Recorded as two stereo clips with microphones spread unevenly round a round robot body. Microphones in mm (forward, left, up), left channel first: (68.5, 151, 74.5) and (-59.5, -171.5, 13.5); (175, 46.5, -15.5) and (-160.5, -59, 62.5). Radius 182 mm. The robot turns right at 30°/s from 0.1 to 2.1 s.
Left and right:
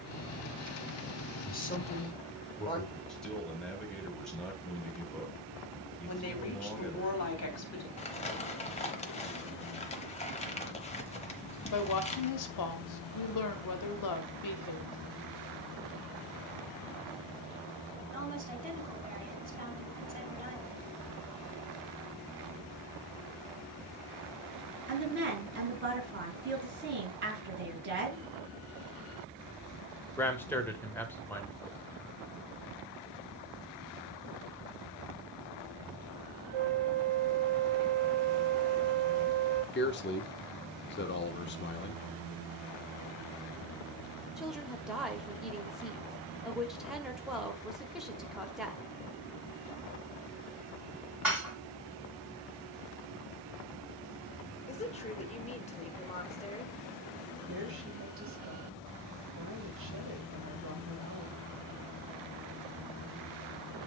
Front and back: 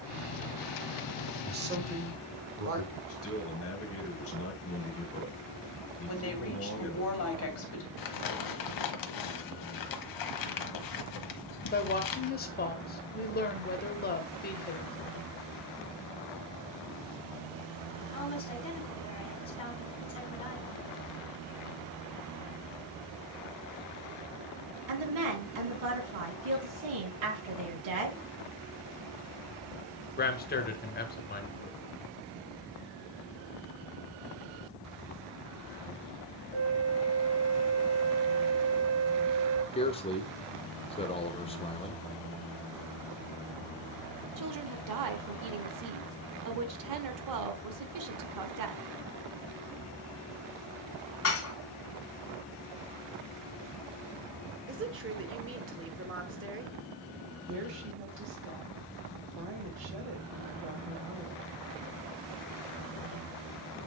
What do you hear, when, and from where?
1.4 s a man speaking: 130° left, 1.7 m; by 3.0 s 150° left, 1.7 m
3.1 s a man speaking: 25° right, 2 m
6.1 s a woman speaking: 25° left, 2 m
8.0 s crumpling: 5° right, 1.0 m
11.7 s a woman speaking: 55° left, 1.3 m
18.1 s a woman speaking: 45° right, 2.5 m
24.9 s a woman speaking: 165° right, 3.5 m
30.2 s a man speaking: 25° right, 1.1 m
36.5 s a flute: 165° right, 4.5 m
39.7 s a man speaking: 25° left, 0.8 m
44.4 s a woman speaking: 170° left, 1.3 m
51.2 s dishes clattering: 30° right, 2 m
54.7 s a woman speaking: 140° left, 1.3 m
57.5 s a woman speaking: 145° right, 2.5 m